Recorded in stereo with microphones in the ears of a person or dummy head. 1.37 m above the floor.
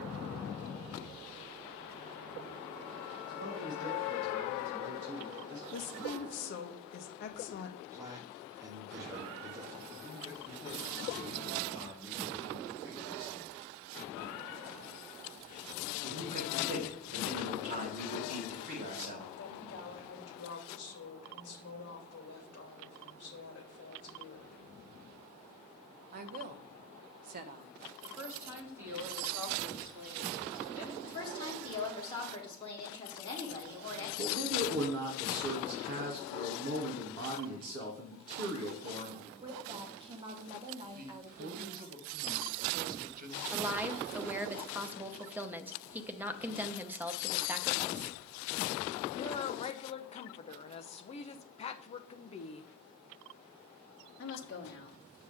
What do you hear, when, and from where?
3.2 s a man speaking: 60° right (ahead or behind), 3 m
5.7 s a woman speaking: 55° left (ahead or behind), 1.1 m
7.9 s a man speaking: 20° right (ahead or behind), 0.9 m
9.9 s a man speaking: 20° left (ahead or behind), 3 m
16.0 s a man speaking: 50° right (ahead or behind), 4.5 m
19.4 s a woman speaking: 55° left (ahead or behind), 2.5 m
26.1 s a woman speaking: 50° right (ahead or behind), 0.8 m
28.0 s a woman speaking: 15° right (ahead or behind), 2.5 m
31.0 s a woman speaking: 20° left (ahead or behind), 2.5 m
34.2 s a man speaking: 75° right (ahead or behind), 2 m
39.4 s a woman speaking: 30° right (ahead or behind), 1.4 m
41.0 s a man speaking: 45° right (ahead or behind), 1.1 m
43.5 s a woman speaking: 5° right (ahead or behind), 0.7 m
49.1 s a woman speaking: 30° left (ahead or behind), 0.7 m
54.2 s a woman speaking: 55° left (ahead or behind), 1.3 m